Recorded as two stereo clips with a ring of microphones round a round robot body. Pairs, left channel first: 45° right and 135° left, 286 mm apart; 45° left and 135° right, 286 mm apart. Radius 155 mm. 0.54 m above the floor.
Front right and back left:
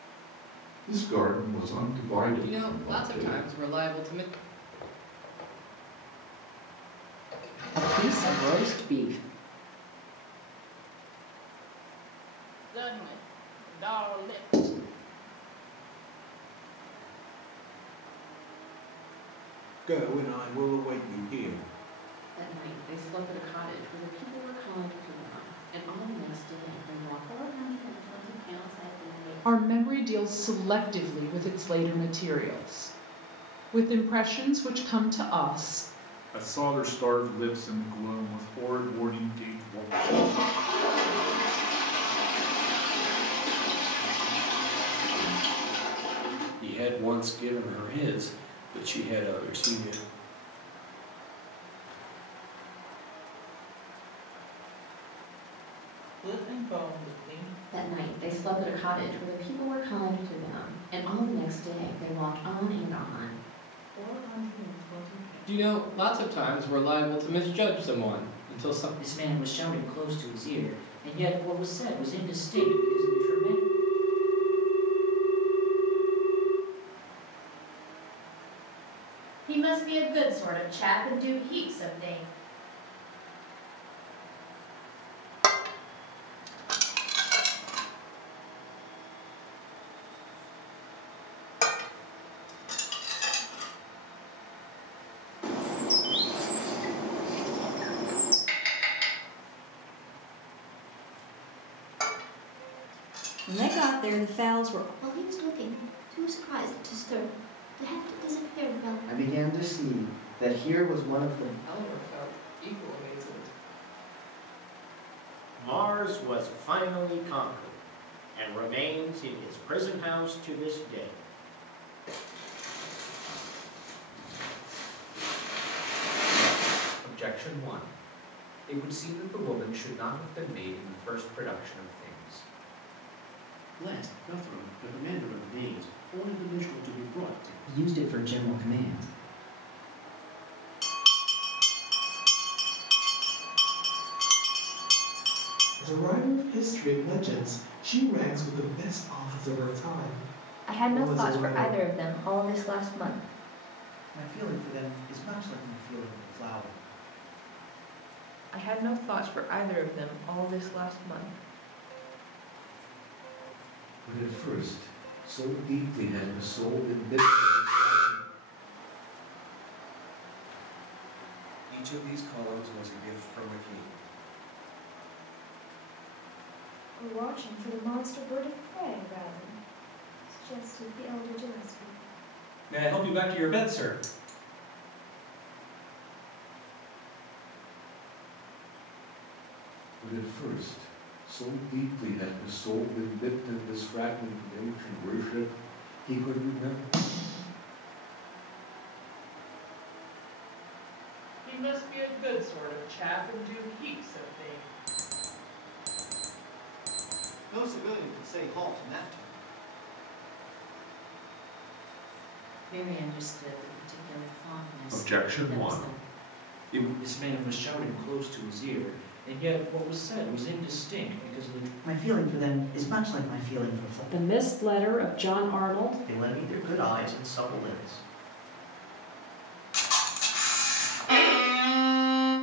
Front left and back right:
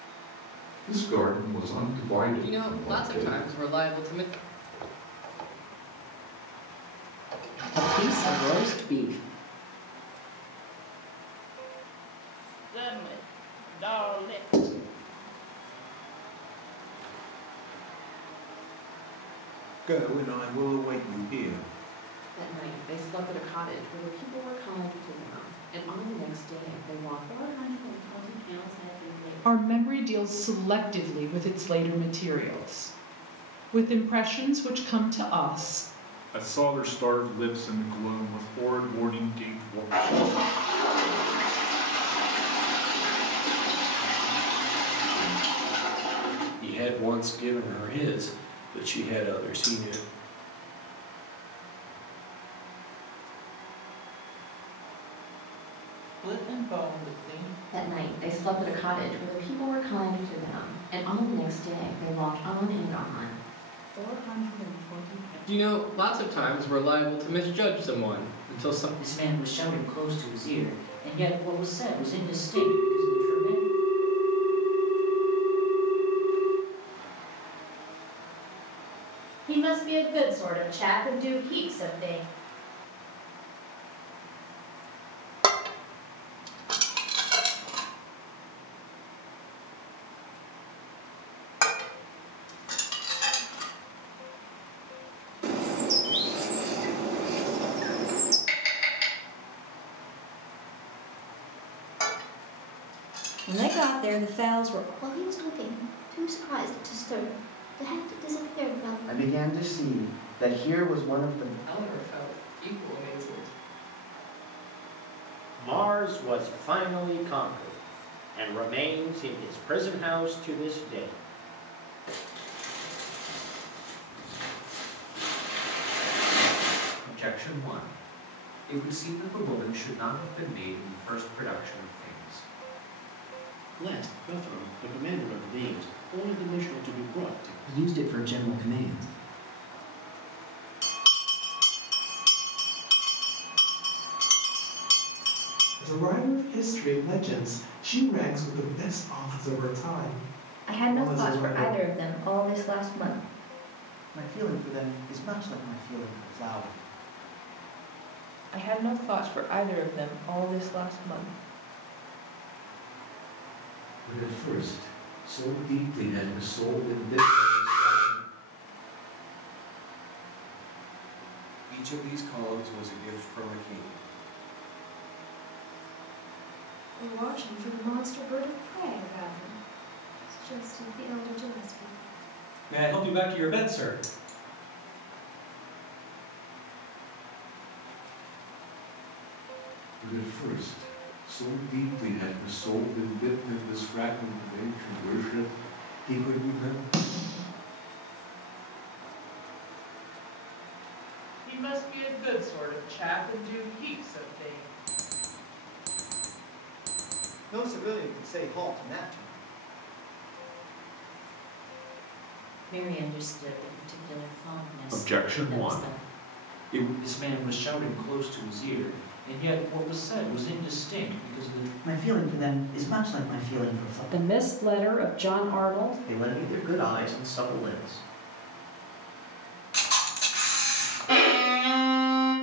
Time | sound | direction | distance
0.9 | a man speaking | 90° left | 1.8 m
2.4 | a man speaking | 85° left | 1.0 m
4.3 | a toilet flushing | 105° right | 0.7 m
7.8 | a woman speaking | 90° left | 0.9 m
12.7 | a woman speaking | 75° left | 0.6 m
14.5 | writing | 75° left | 1.2 m
19.9 | a man speaking | 175° right | 0.7 m
22.4 | a woman speaking | 95° left | 1.5 m
27.3 | a woman speaking | 55° left | 1.6 m
29.4 | a woman speaking | 165° right | 0.8 m
36.3 | a man speaking | 30° left | 1.1 m
39.9 | a toilet flushing | 15° left | 1.1 m
46.6 | a man speaking | 85° left | 1.0 m
49.6 | keys jangling | 100° left | 2.5 m
56.2 | a woman speaking | 155° left | 1.2 m
57.7 | a woman speaking | 65° left | 2.5 m
64.0 | a woman speaking | 110° left | 2.5 m
65.5 | a man speaking | 15° left | 1.0 m
69.0 | a man speaking | straight ahead | 1.6 m
72.5 | a ringtone | 90° left | 2.5 m
79.5 | a woman speaking | 145° left | 1.5 m
85.4 | dishes clattering | 155° left | 0.6 m
91.6 | dishes clattering | 20° left | 0.9 m
95.4 | a bird | 140° right | 1.1 m
98.5 | tapping | 40° left | 2 m
102.0 | dishes clattering | 45° left | 1.9 m
103.5 | a woman speaking | 175° left | 0.7 m
105.0 | a woman speaking | 125° left | 1.3 m
109.1 | a man speaking | 80° left | 1.8 m
111.7 | a woman speaking | 30° left | 2.0 m
115.6 | a man speaking | 140° left | 1.7 m
122.1 | crumpling | 10° left | 1.9 m
127.0 | a man speaking | 45° left | 2.5 m
133.8 | a man speaking | 160° right | 1.3 m
137.7 | a man speaking | 175° left | 0.9 m
140.8 | a bell | 45° left | 1.3 m
145.8 | a woman speaking | 90° left | 1.7 m
150.7 | a woman speaking | 50° left | 1.2 m
154.1 | a man speaking | 160° left | 1.2 m
158.5 | a woman speaking | 165° left | 0.8 m
164.1 | a man speaking | 85° left | 1.8 m
167.2 | an alarm | 85° left | 2 m
171.7 | a man speaking | 165° left | 0.9 m
177.0 | a woman speaking | 95° right | 1.2 m
182.7 | a man speaking | 10° right | 1.4 m
184.0 | keys jangling | 95° left | 1.1 m
190.0 | a man speaking | 30° left | 1.6 m
196.9 | a snare drum | 155° left | 0.9 m
201.5 | a woman speaking | 75° left | 2 m
204.9 | an alarm clock | 170° left | 0.7 m
207.5 | a man speaking | 125° left | 1.7 m
212.7 | a woman speaking | 90° left | 1.7 m
214.9 | a man speaking | 160° left | 1.1 m
217.0 | a man speaking | 80° left | 1.5 m
221.8 | a man speaking | 95° left | 2.5 m
224.1 | a woman speaking | 95° right | 0.7 m
226.1 | a man speaking | 120° left | 2.5 m
229.7 | a camera shutter | 15° right | 0.9 m
231.1 | a violin | 120° left | 3 m